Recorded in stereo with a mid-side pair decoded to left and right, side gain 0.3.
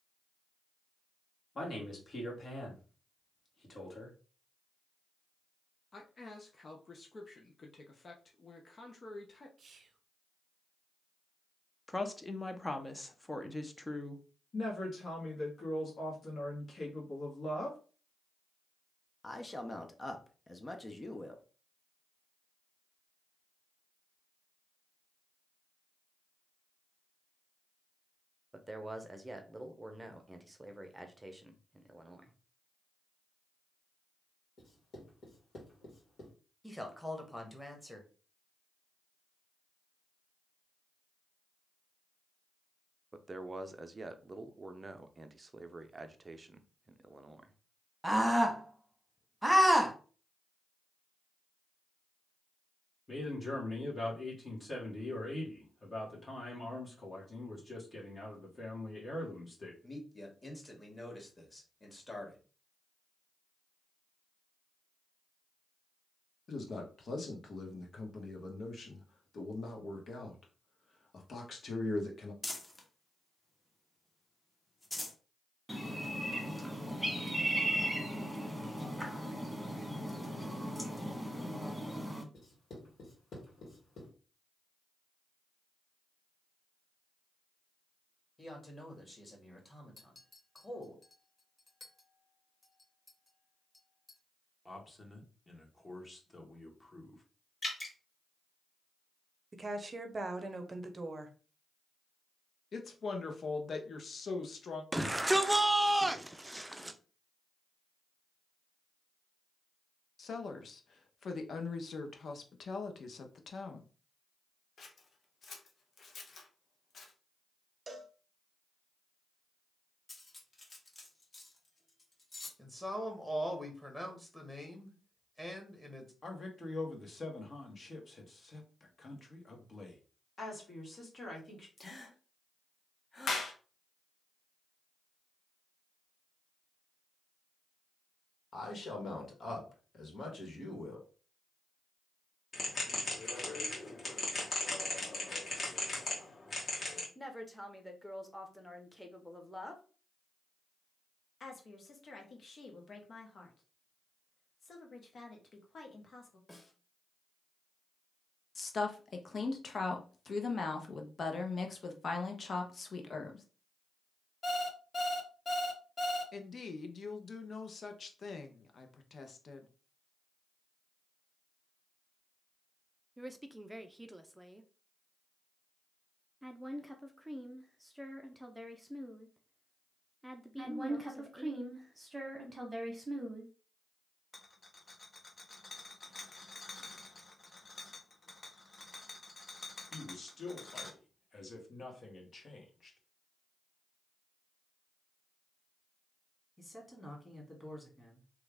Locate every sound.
1.6 s a man speaking: 50° left, 1.8 m
5.9 s a man speaking: 45° left, 0.7 m
9.6 s whispering: 65° right, 0.7 m
11.9 s a woman speaking: 20° left, 0.7 m
14.5 s a woman speaking: 55° left, 1.3 m
19.2 s a man speaking: 30° left, 0.6 m
28.5 s a man speaking: 25° right, 0.7 m
34.6 s writing: 65° left, 1.7 m
36.6 s a woman speaking: 5° left, 1.2 m
43.1 s a man speaking: 35° right, 0.6 m
48.0 s a scream: 10° right, 1.1 m
53.1 s a man speaking: 40° left, 1.5 m
59.8 s a man speaking: 25° left, 1.9 m
66.5 s a man speaking: 65° left, 1.2 m
72.4 s crumpling: 20° left, 1.0 m
75.7 s a bird: 5° right, 1.3 m
82.3 s writing: 65° left, 2.5 m
88.4 s a man speaking: 30° left, 2 m
90.0 s a clink: 20° left, 1.5 m
94.7 s a man speaking: 30° left, 1.4 m
97.6 s dripping: 40° left, 2 m
99.5 s a woman speaking: 45° right, 0.7 m
102.7 s a woman speaking: 60° left, 0.8 m
104.9 s a shout: 15° right, 0.6 m
110.2 s a woman speaking: 65° left, 0.7 m
114.8 s scissors: 65° left, 0.8 m
117.9 s a cowbell: 40° right, 0.5 m
120.1 s cutlery clinking: 35° left, 1.4 m
122.6 s a man speaking: straight ahead, 1.1 m
126.2 s a man speaking: 45° left, 1.4 m
130.4 s a woman speaking: 55° left, 2 m
131.8 s a gasp: 35° left, 1.2 m
133.3 s a clap: 70° left, 0.9 m
138.5 s a man speaking: 65° left, 1.6 m
142.5 s a bell: 45° left, 1.9 m
147.2 s a woman speaking: 5° left, 1.0 m
151.4 s a woman speaking: 60° left, 1.2 m
156.5 s a snare drum: 25° left, 1.8 m
158.6 s a woman speaking: 55° left, 0.8 m
164.4 s an alarm clock: 35° left, 1.7 m
166.3 s a woman speaking: 60° left, 0.7 m
173.2 s a woman speaking: 15° right, 0.6 m
176.4 s a woman speaking: 5° right, 0.6 m
180.6 s a woman speaking: 25° right, 0.9 m
184.3 s a rattle: 40° left, 0.9 m
189.9 s a man speaking: 55° left, 1.4 m
196.6 s a man speaking: 15° left, 2 m